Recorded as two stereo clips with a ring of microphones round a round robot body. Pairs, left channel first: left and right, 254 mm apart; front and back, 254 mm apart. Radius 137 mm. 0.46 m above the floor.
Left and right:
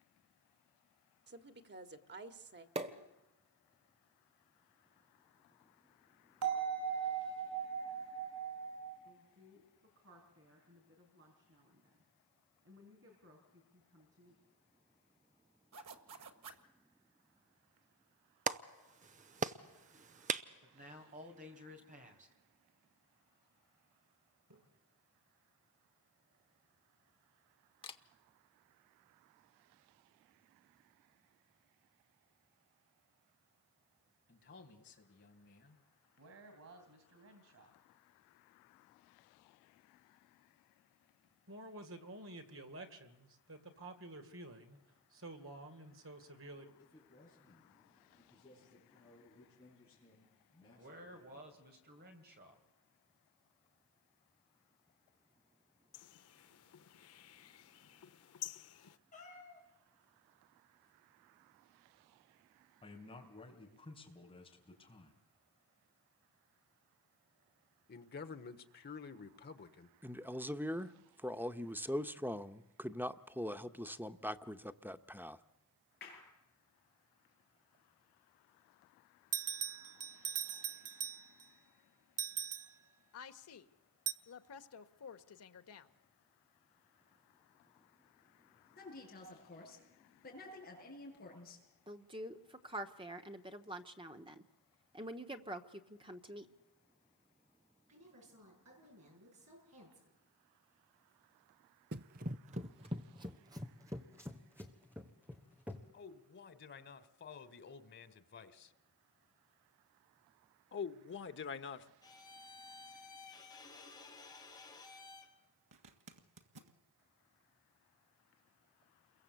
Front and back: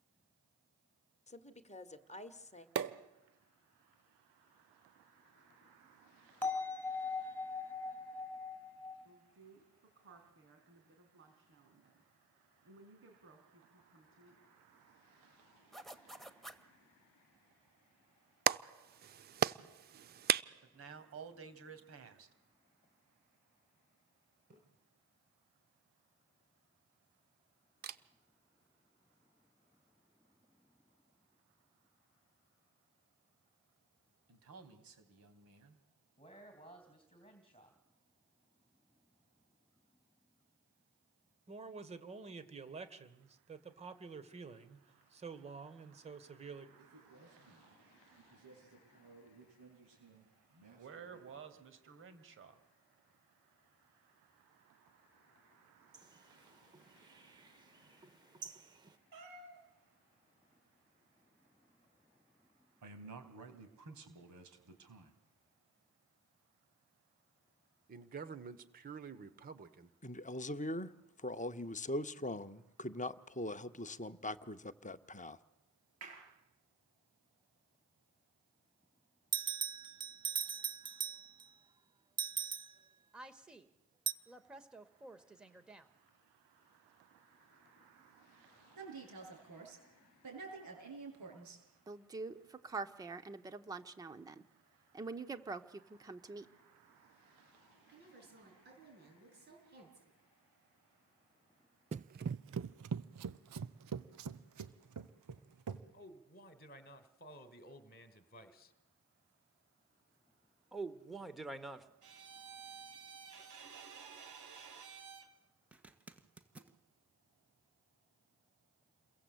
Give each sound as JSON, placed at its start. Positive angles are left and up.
{"t": 1.3, "sound": "a woman speaking", "azimuth_deg": -55, "distance_m": 1.5}
{"t": 2.8, "sound": "a pop", "azimuth_deg": -155, "distance_m": 1.2}
{"t": 6.4, "sound": "a bell", "azimuth_deg": -85, "distance_m": 6.0}
{"t": 9.1, "sound": "a woman speaking", "azimuth_deg": -140, "distance_m": 4.5}
{"t": 15.7, "sound": "a zipper", "azimuth_deg": -90, "distance_m": 1.7}
{"t": 18.5, "sound": "a clap", "azimuth_deg": -145, "distance_m": 0.7}
{"t": 20.6, "sound": "a man speaking", "azimuth_deg": -155, "distance_m": 3.0}
{"t": 24.5, "sound": "a splash", "azimuth_deg": -125, "distance_m": 8.0}
{"t": 27.8, "sound": "a camera shutter", "azimuth_deg": 150, "distance_m": 0.8}
{"t": 34.3, "sound": "a man speaking", "azimuth_deg": 140, "distance_m": 3.5}
{"t": 36.2, "sound": "a man speaking", "azimuth_deg": -70, "distance_m": 3.0}
{"t": 41.5, "sound": "a man speaking", "azimuth_deg": -120, "distance_m": 2.5}
{"t": 46.8, "sound": "a man speaking", "azimuth_deg": 170, "distance_m": 8.5}
{"t": 50.8, "sound": "a man speaking", "azimuth_deg": -145, "distance_m": 2.5}
{"t": 55.9, "sound": "a bird", "azimuth_deg": 105, "distance_m": 0.8}
{"t": 59.1, "sound": "a cat meowing", "azimuth_deg": 155, "distance_m": 6.5}
{"t": 62.8, "sound": "a man speaking", "azimuth_deg": 160, "distance_m": 3.5}
{"t": 67.9, "sound": "a man speaking", "azimuth_deg": 130, "distance_m": 1.3}
{"t": 70.0, "sound": "a man speaking", "azimuth_deg": -15, "distance_m": 0.8}
{"t": 76.0, "sound": "a clap", "azimuth_deg": 145, "distance_m": 7.5}
{"t": 79.3, "sound": "a bell", "azimuth_deg": -110, "distance_m": 0.9}
{"t": 83.1, "sound": "a woman speaking", "azimuth_deg": 95, "distance_m": 1.4}
{"t": 88.8, "sound": "a woman speaking", "azimuth_deg": 150, "distance_m": 7.5}
{"t": 91.9, "sound": "a woman speaking", "azimuth_deg": -125, "distance_m": 1.1}
{"t": 97.9, "sound": "a woman speaking", "azimuth_deg": -130, "distance_m": 8.0}
{"t": 101.9, "sound": "running footsteps", "azimuth_deg": -125, "distance_m": 0.5}
{"t": 105.9, "sound": "a man speaking", "azimuth_deg": 50, "distance_m": 1.7}
{"t": 110.7, "sound": "a man speaking", "azimuth_deg": 90, "distance_m": 1.1}
{"t": 112.0, "sound": "a violin", "azimuth_deg": 170, "distance_m": 3.5}
{"t": 115.7, "sound": "a zipper", "azimuth_deg": -95, "distance_m": 1.9}